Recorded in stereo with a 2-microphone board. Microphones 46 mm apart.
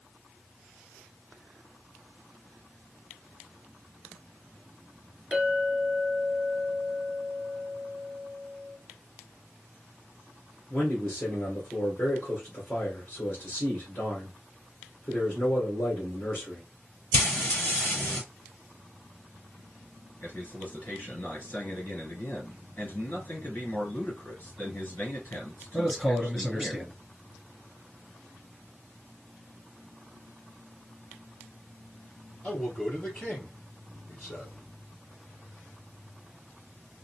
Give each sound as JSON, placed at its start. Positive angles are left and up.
{"t": 5.3, "sound": "a clink", "side_deg": -20, "distance_m": 1.4}
{"t": 10.7, "sound": "a man speaking", "side_deg": 35, "distance_m": 2.5}
{"t": 17.1, "sound": "frying", "side_deg": 30, "distance_m": 3.0}
{"t": 20.2, "sound": "a man speaking", "side_deg": 40, "distance_m": 1.9}
{"t": 25.7, "sound": "a man speaking", "side_deg": -5, "distance_m": 1.6}
{"t": 32.4, "sound": "a man speaking", "side_deg": 20, "distance_m": 2.5}